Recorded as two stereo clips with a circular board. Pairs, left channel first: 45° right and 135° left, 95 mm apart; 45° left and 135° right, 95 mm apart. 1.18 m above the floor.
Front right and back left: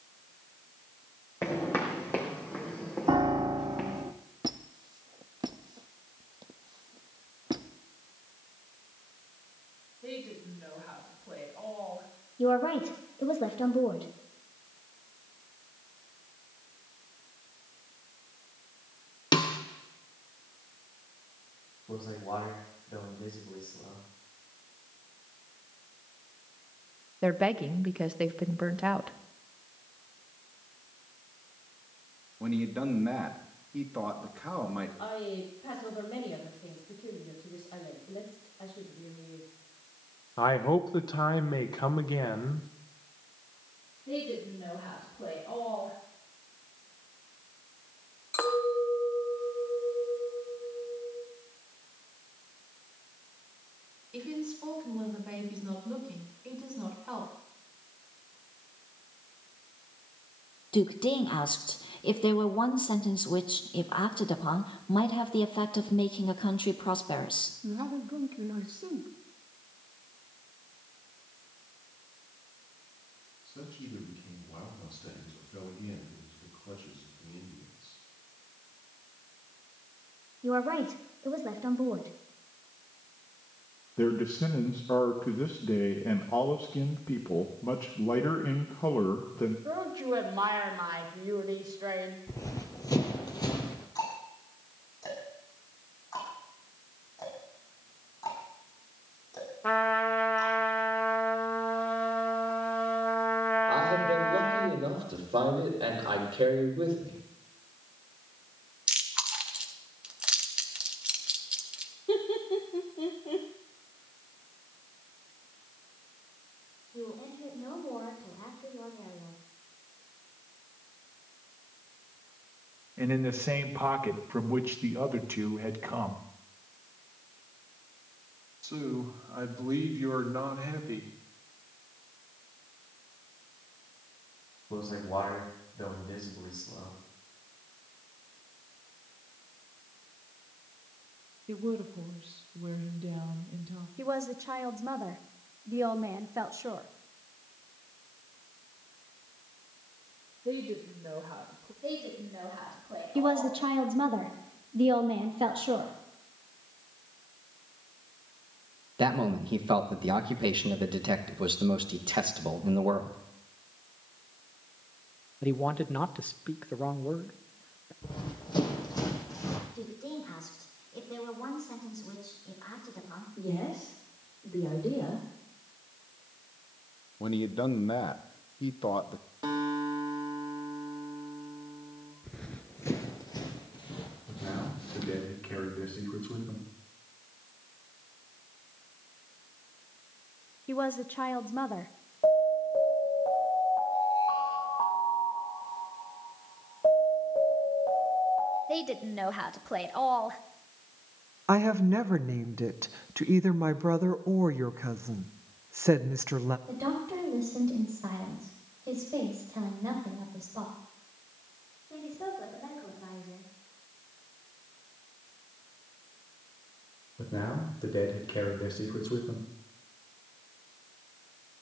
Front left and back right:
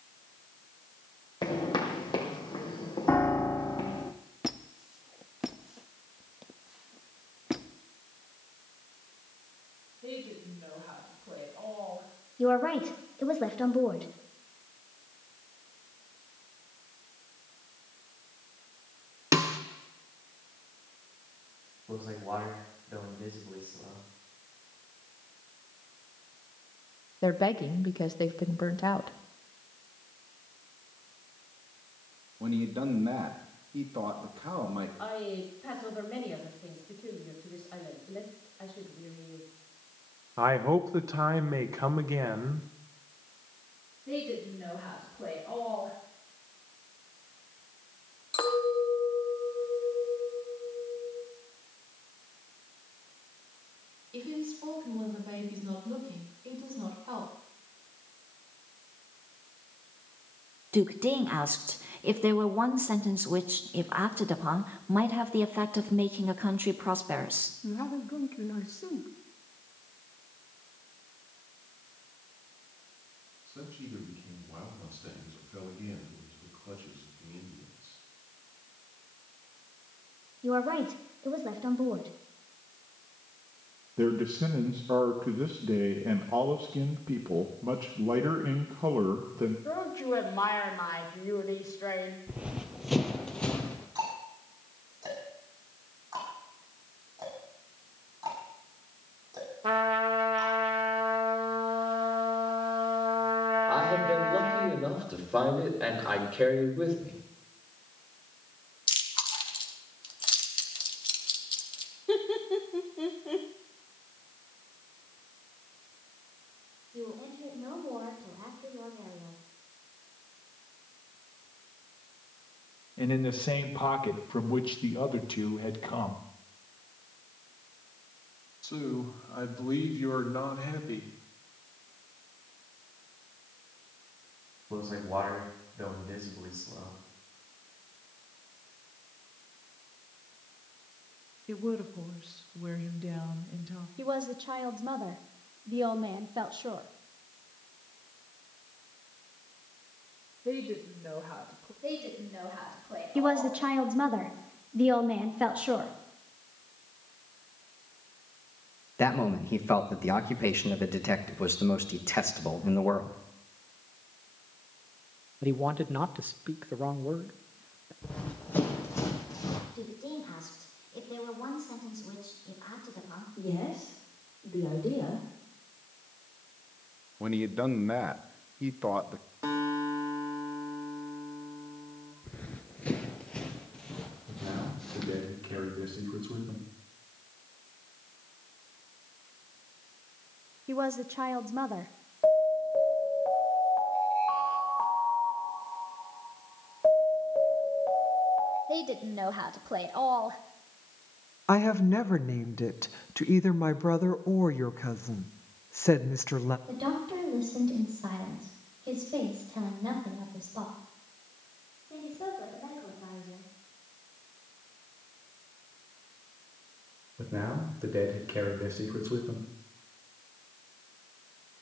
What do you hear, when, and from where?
1.4 s footsteps: 15° left, 3 m; by 4.0 s 40° left, 3.5 m
3.1 s a piano: 105° left, 1.1 m
4.4 s a squeak: 140° left, 0.6 m
10.0 s a woman speaking: 135° right, 8 m
12.4 s a woman speaking: 35° right, 1.7 m
19.3 s a snare drum: 80° right, 1.3 m
21.9 s a man speaking: 65° right, 8 m
27.2 s a woman speaking: 60° left, 0.8 m
32.4 s a man speaking: 145° right, 1.7 m
35.0 s a woman speaking: 30° right, 6.5 m
40.4 s a man speaking: 85° right, 1.0 m
44.1 s a woman speaking: 45° right, 9.5 m
48.3 s a clink: 20° left, 1.4 m
54.1 s a woman speaking: 145° right, 6.5 m
60.7 s a woman speaking: 70° right, 1.0 m
67.6 s a man speaking: 100° left, 1.9 m
73.5 s a man speaking: 75° right, 9 m
80.4 s a woman speaking: 175° right, 1.7 m
84.0 s a man speaking: 95° right, 1.2 m
89.7 s a woman speaking: 95° left, 3 m
92.3 s running footsteps: 75° right, 1.4 m; by 93.8 s 20° right, 1.9 m
94.0 s ticking: 90° right, 6 m
99.6 s a trumpet: 115° right, 1.9 m
103.7 s a man speaking: 150° left, 4.5 m
108.9 s chewing: 55° left, 1.5 m
112.1 s laughter: 40° right, 1.0 m
116.9 s a woman speaking: 90° right, 5 m
123.0 s a man speaking: 70° left, 1.4 m
128.6 s a man speaking: 85° left, 2 m
134.7 s a man speaking: 75° right, 7 m
141.5 s a woman speaking: 135° left, 1.6 m
144.0 s a woman speaking: 170° right, 0.9 m
150.4 s a woman speaking: 155° left, 1.8 m
151.8 s a woman speaking: 175° left, 8.5 m
153.2 s a woman speaking: 150° left, 1.7 m
159.0 s a man speaking: 105° left, 1.2 m
165.4 s a man speaking: 95° right, 0.6 m
168.0 s running footsteps: 35° right, 2.5 m; by 169.6 s 10° left, 2.5 m
169.7 s a woman speaking: straight ahead, 6.5 m
173.4 s a woman speaking: straight ahead, 4 m
177.2 s a man speaking: 60° right, 0.6 m
179.4 s a guitar: 170° left, 2 m
182.2 s running footsteps: 50° left, 1.2 m; by 185.3 s 40° right, 3.5 m
184.3 s a man speaking: 115° right, 4.5 m
190.7 s a woman speaking: 100° right, 0.6 m
192.2 s an alarm: 30° right, 3.5 m
198.7 s a woman speaking: 140° right, 0.8 m
201.5 s a woman speaking: 90° left, 0.6 m
206.7 s a woman speaking: 170° right, 6 m
211.9 s a woman speaking: straight ahead, 4.5 m
217.2 s a man speaking: 80° right, 5 m